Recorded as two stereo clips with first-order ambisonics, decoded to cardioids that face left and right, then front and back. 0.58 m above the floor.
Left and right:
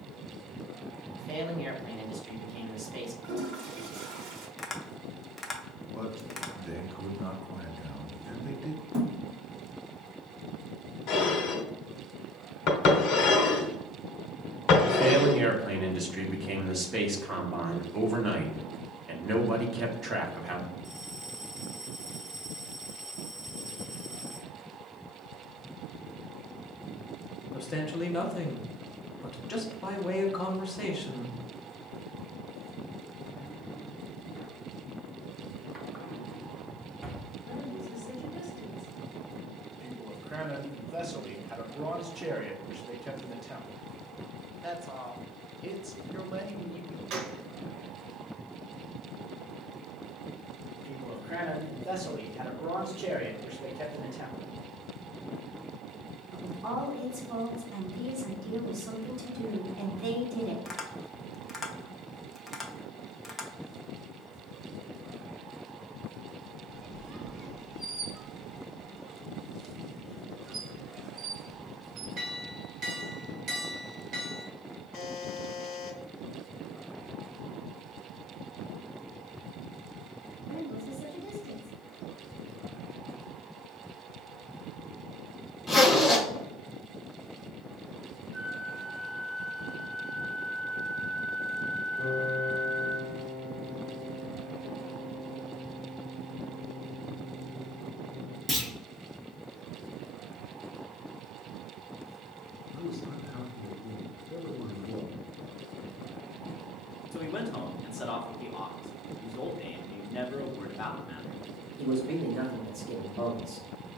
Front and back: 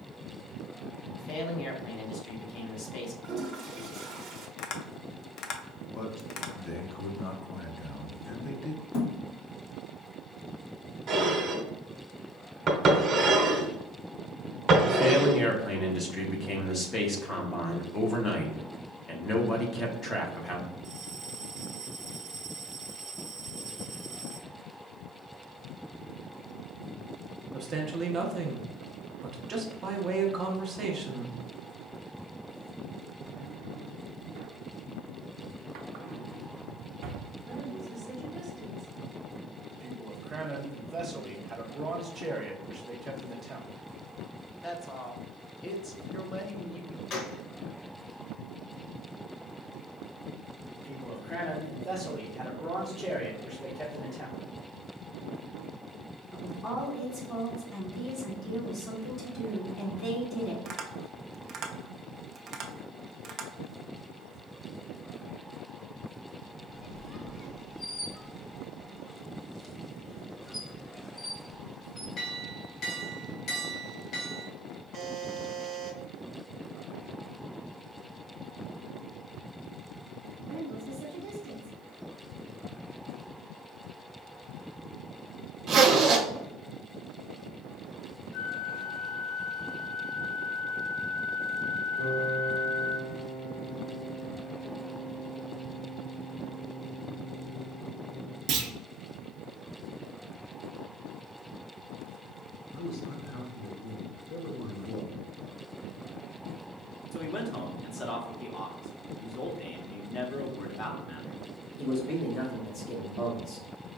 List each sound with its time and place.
1.1 s a man speaking: 25° right, 1.0 m
3.2 s a toilet flushing: 125° right, 0.9 m
4.6 s tapping: 15° left, 0.5 m
6.0 s a man speaking: 20° right, 0.7 m
8.9 s a thud: 45° right, 1.5 m
11.1 s dishes clattering: 120° left, 1.1 m
14.8 s a man speaking: 50° right, 0.7 m
20.8 s a bell: 145° right, 0.7 m
27.5 s a man speaking: 155° left, 0.7 m
33.2 s a drawer: 165° right, 0.6 m
37.4 s a woman speaking: 130° left, 1.5 m
39.7 s a man speaking: 130° right, 0.8 m
44.6 s a woman speaking: 45° right, 0.6 m
47.1 s a gunshot: 50° right, 0.7 m
50.8 s a man speaking: 80° right, 1.3 m
56.3 s a woman speaking: 70° right, 1.8 m
60.6 s tapping: 160° left, 0.6 m
66.7 s a squeak: 75° right, 0.6 m
72.2 s a clink: 45° right, 1.5 m
74.9 s a buzzer: 120° left, 1.2 m
80.5 s a woman speaking: 160° right, 1.0 m
85.7 s a zipper: 170° left, 0.8 m
88.3 s a flute: 20° right, 1.8 m
92.0 s a piano: 25° right, 1.4 m
98.5 s a clunk: 175° right, 0.7 m
102.7 s a man speaking: 5° left, 1.1 m
107.1 s a man speaking: 50° left, 0.8 m
111.8 s a man speaking: 55° right, 1.5 m